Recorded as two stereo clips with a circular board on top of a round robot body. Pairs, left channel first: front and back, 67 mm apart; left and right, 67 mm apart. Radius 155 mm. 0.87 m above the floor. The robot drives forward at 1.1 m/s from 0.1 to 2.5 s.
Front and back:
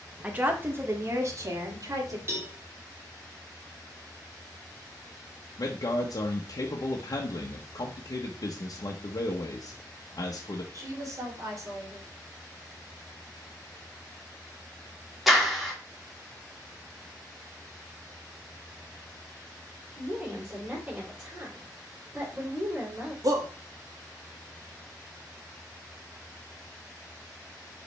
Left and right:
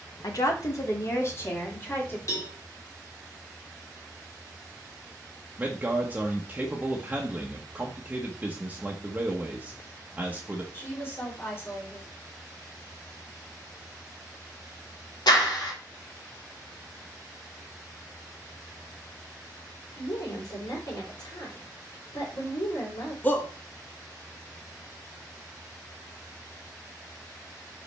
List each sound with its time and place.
0.2 s a woman speaking: 110° left, 1.8 m; by 2.2 s 150° left, 3 m
2.3 s a cowbell: 130° left, 2.5 m
5.6 s a man speaking: 25° right, 1.2 m
10.7 s a woman speaking: 145° left, 3.5 m
15.3 s a clap: 90° left, 2.5 m
20.0 s a woman speaking: 120° left, 4 m
23.2 s a shout: 150° left, 2 m